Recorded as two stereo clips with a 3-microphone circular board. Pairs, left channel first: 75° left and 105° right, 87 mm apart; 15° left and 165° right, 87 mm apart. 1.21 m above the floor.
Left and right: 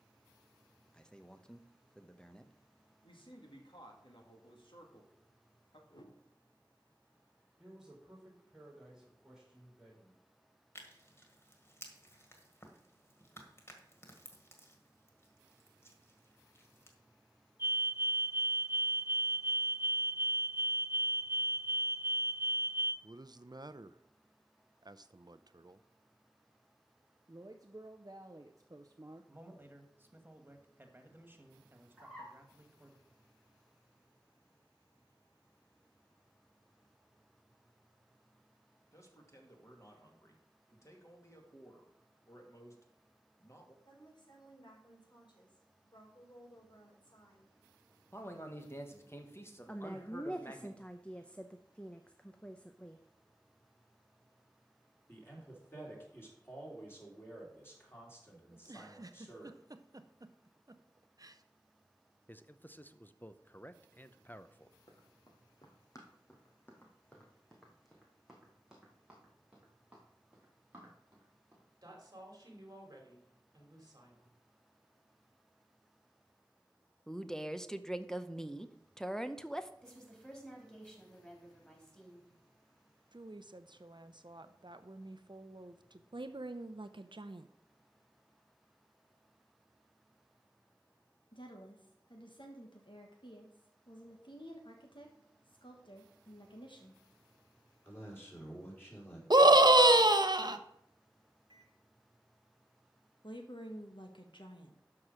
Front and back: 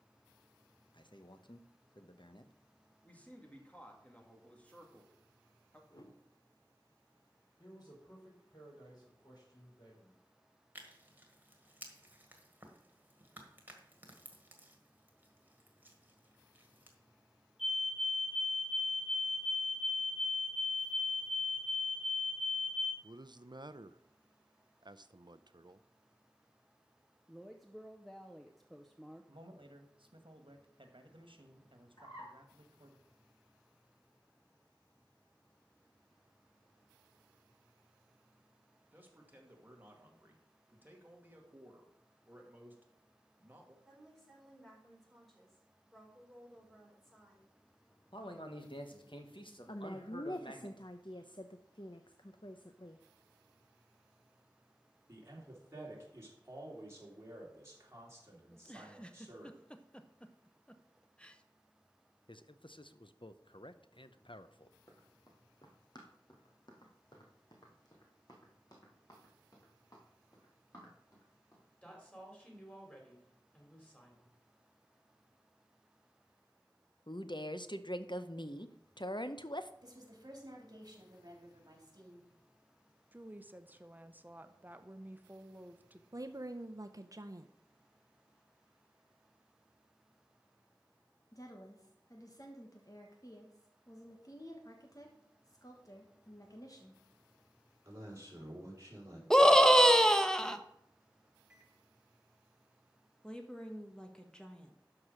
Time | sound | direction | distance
0.9 | a man speaking | 5° right | 0.9 m
3.0 | a man speaking | 90° left | 2 m
5.9 | a whoosh | 50° left | 1.6 m
7.6 | a man speaking | 25° right | 4 m
10.8 | tearing paper | 130° left | 1.6 m
17.6 | a fire alarm | 110° left | 4 m
23.0 | a man speaking | 140° right | 0.5 m
27.3 | a woman speaking | 75° right | 0.7 m
29.3 | a man speaking | 170° right | 1.5 m
32.0 | a bird | 25° right | 6 m
38.9 | a man speaking | 125° left | 2 m
43.9 | a woman speaking | 100° left | 4 m
48.1 | a man speaking | 15° left | 1.5 m
49.7 | a woman speaking | 5° right | 0.6 m
55.1 | a man speaking | 135° left | 3 m
58.5 | a giggle | 60° right | 0.6 m
62.3 | a man speaking | 5° left | 0.6 m
64.9 | running footsteps | 55° left | 2.5 m
71.8 | a woman speaking | 60° right | 3 m
77.1 | a woman speaking | 10° right | 0.7 m
79.8 | a woman speaking | 155° left | 3 m
83.1 | a woman speaking | 100° right | 0.7 m
86.1 | a woman speaking | 120° right | 0.5 m
91.3 | a woman speaking | 60° left | 1.4 m
97.8 | a man speaking | 140° left | 3.5 m
99.3 | a scream | 70° right | 1.0 m
101.5 | a microwave | 90° right | 1.8 m
103.2 | a woman speaking | 95° left | 1.1 m